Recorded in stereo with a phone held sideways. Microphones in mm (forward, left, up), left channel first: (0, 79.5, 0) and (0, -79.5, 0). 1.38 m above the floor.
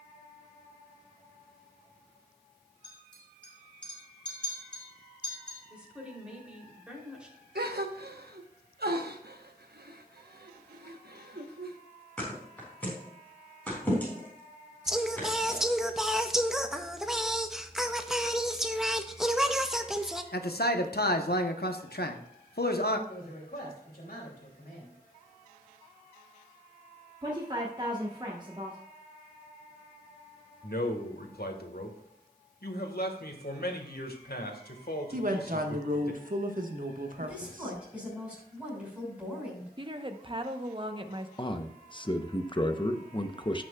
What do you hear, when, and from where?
2.8 s a clink: 30° left (ahead or behind), 6 m
5.7 s a woman speaking: 5° right (ahead or behind), 3 m
7.5 s a gasp: 85° right, 1.1 m
12.2 s a thud: 10° left (ahead or behind), 4.5 m
14.9 s singing: centre (ahead or behind), 0.7 m
20.3 s a man speaking: 80° left, 1.0 m
23.1 s a man speaking: 65° left (ahead or behind), 3 m
27.2 s a woman speaking: 25° right (ahead or behind), 1.2 m
30.6 s a man speaking: 75° left (ahead or behind), 1.6 m
35.1 s a woman speaking: 60° right (ahead or behind), 1.4 m
37.2 s a woman speaking: 10° right (ahead or behind), 6 m
39.8 s a woman speaking: 30° right (ahead or behind), 0.9 m
41.4 s a man speaking: 30° left (ahead or behind), 0.8 m